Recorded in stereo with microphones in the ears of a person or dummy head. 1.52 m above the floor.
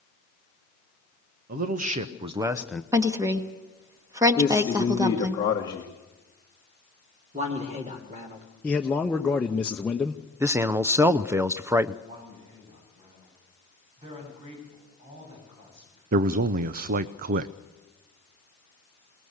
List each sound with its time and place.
1.5 s a man speaking: 50° right (ahead or behind), 1.4 m; by 2.8 s 10° left (ahead or behind), 0.7 m
2.9 s a woman speaking: 25° right (ahead or behind), 1.6 m
4.4 s a man speaking: 30° left (ahead or behind), 1.5 m
7.3 s a man speaking: 45° right (ahead or behind), 2.5 m
8.6 s a man speaking: 5° left (ahead or behind), 0.8 m
10.4 s a man speaking: 10° right (ahead or behind), 0.6 m
12.0 s a man speaking: 30° right (ahead or behind), 8 m
16.1 s a man speaking: 45° right (ahead or behind), 0.5 m